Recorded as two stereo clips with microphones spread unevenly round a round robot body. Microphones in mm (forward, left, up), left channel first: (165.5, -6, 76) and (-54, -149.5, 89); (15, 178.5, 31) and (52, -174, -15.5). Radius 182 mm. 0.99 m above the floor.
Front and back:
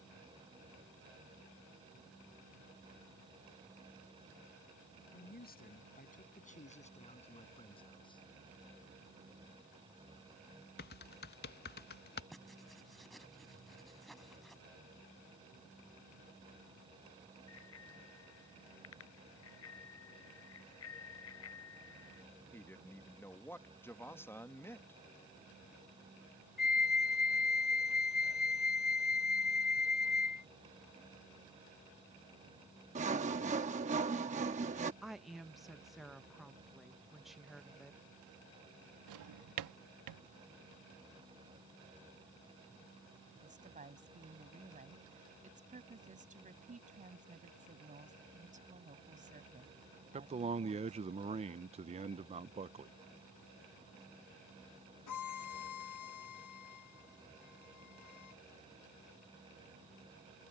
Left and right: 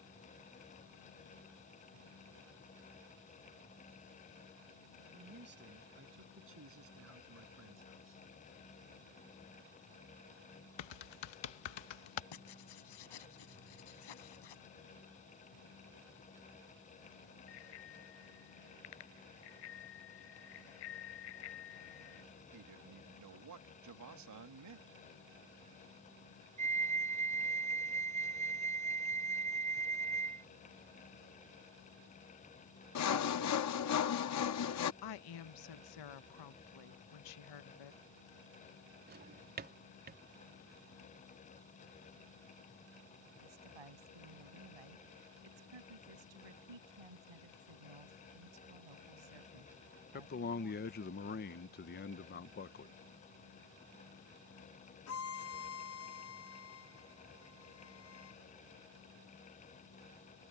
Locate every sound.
5.1 s a man speaking: 20° right; by 8.2 s 40° right
10.8 s typing on a keyboard: 85° left
12.3 s writing: 125° left
17.5 s a bicycle bell: 80° left
22.5 s a man speaking: 50° right
26.6 s a flute: 20° right
33.0 s sawing: 145° left
35.0 s a woman speaking: 125° left
39.1 s a drawer: 150° right
43.4 s a woman speaking: 85° right
50.1 s a man speaking: 155° left
55.1 s a violin: 45° left